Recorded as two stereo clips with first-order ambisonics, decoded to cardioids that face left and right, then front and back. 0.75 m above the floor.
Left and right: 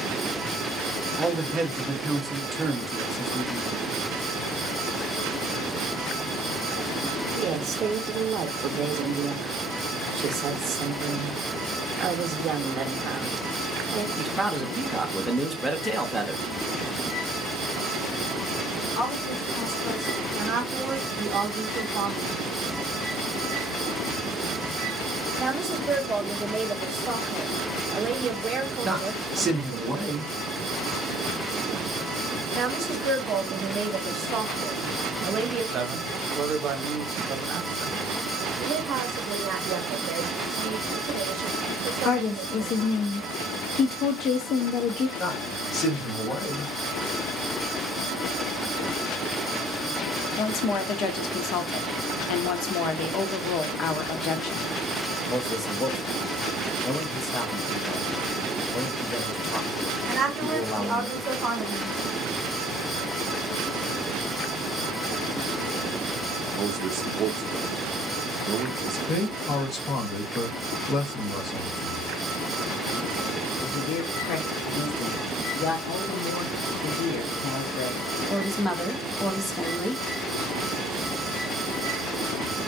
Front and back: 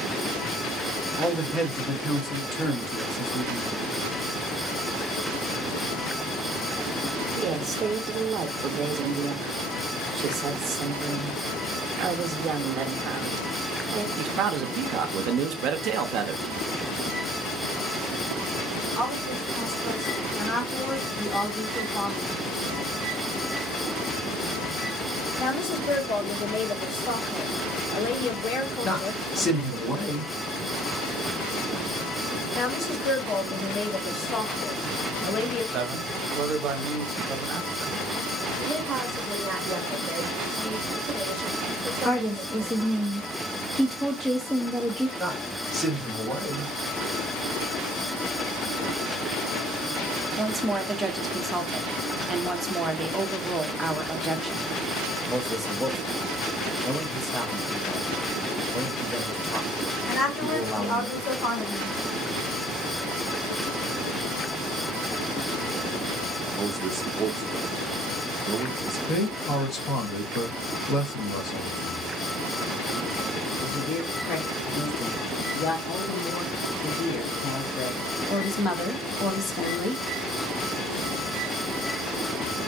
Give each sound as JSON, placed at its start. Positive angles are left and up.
{"t": 1.2, "sound": "a man speaking", "azimuth_deg": -25, "distance_m": 0.6}
{"t": 7.3, "sound": "a woman speaking", "azimuth_deg": -135, "distance_m": 0.7}
{"t": 14.2, "sound": "a man speaking", "azimuth_deg": 180, "distance_m": 0.5}
{"t": 18.9, "sound": "a woman speaking", "azimuth_deg": 70, "distance_m": 2.5}
{"t": 20.4, "sound": "a woman speaking", "azimuth_deg": -75, "distance_m": 0.7}
{"t": 25.4, "sound": "a woman speaking", "azimuth_deg": -10, "distance_m": 1.3}
{"t": 28.8, "sound": "a man speaking", "azimuth_deg": -40, "distance_m": 0.8}
{"t": 32.5, "sound": "a woman speaking", "azimuth_deg": -40, "distance_m": 1.1}
{"t": 35.7, "sound": "a man speaking", "azimuth_deg": -135, "distance_m": 0.9}
{"t": 38.6, "sound": "a woman speaking", "azimuth_deg": -115, "distance_m": 0.8}
{"t": 42.0, "sound": "a woman speaking", "azimuth_deg": 75, "distance_m": 0.6}
{"t": 45.2, "sound": "a man speaking", "azimuth_deg": 85, "distance_m": 1.0}
{"t": 50.4, "sound": "a woman speaking", "azimuth_deg": 105, "distance_m": 0.6}
{"t": 55.3, "sound": "a man speaking", "azimuth_deg": 70, "distance_m": 0.6}
{"t": 60.1, "sound": "a woman speaking", "azimuth_deg": -20, "distance_m": 1.5}
{"t": 66.5, "sound": "a man speaking", "azimuth_deg": -125, "distance_m": 0.5}
{"t": 69.1, "sound": "a man speaking", "azimuth_deg": 40, "distance_m": 1.0}
{"t": 73.6, "sound": "a man speaking", "azimuth_deg": 50, "distance_m": 0.9}
{"t": 78.3, "sound": "a woman speaking", "azimuth_deg": 30, "distance_m": 0.6}